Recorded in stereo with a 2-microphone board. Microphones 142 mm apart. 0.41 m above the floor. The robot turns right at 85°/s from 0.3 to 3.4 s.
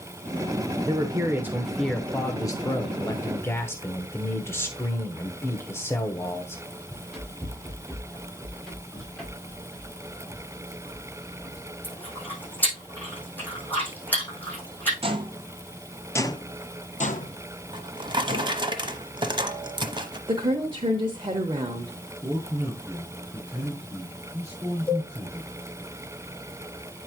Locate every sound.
0.8 s a man speaking: 25° right (ahead or behind), 0.9 m; by 6.6 s 20° left (ahead or behind), 0.9 m
6.9 s running footsteps: 5° right (ahead or behind), 7.5 m; by 11.6 s 25° left (ahead or behind), 6.5 m
11.8 s chewing: 15° left (ahead or behind), 6 m
15.0 s footsteps: 40° right (ahead or behind), 0.8 m; by 18.6 s 80° left, 1.8 m
17.7 s a drawer: 35° right (ahead or behind), 0.9 m
20.3 s a woman speaking: 35° right (ahead or behind), 1.0 m
22.2 s a man speaking: 15° right (ahead or behind), 4.5 m
24.9 s a cowbell: 10° left (ahead or behind), 7 m